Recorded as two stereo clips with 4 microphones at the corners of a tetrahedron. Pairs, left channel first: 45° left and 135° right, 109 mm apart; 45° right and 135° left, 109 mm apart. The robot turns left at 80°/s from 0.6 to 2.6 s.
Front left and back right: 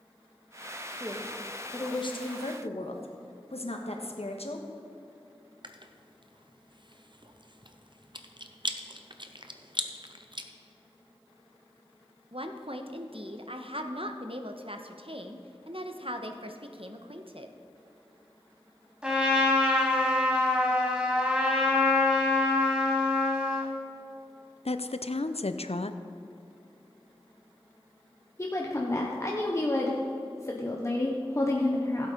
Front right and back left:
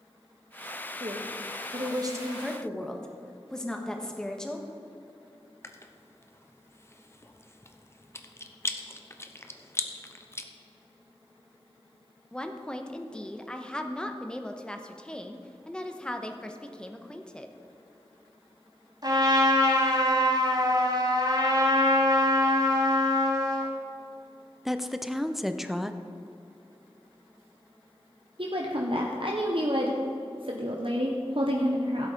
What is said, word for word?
Who, who wished to invert the world, was not that spiritual? One point, indeed, I have not been able to ascertain, and that is how they first became acquainted. That's the town, said Trot. He would come back. I knew he would, said the old lady, holding him in her arms.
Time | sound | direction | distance
1.0 | a woman speaking | 170° left | 1.3 m
5.6 | chewing | 105° right | 0.7 m
12.3 | a woman speaking | 125° right | 0.8 m
19.0 | a trumpet | 150° left | 1.6 m
24.6 | a woman speaking | 50° left | 0.6 m
28.4 | a woman speaking | 105° left | 0.9 m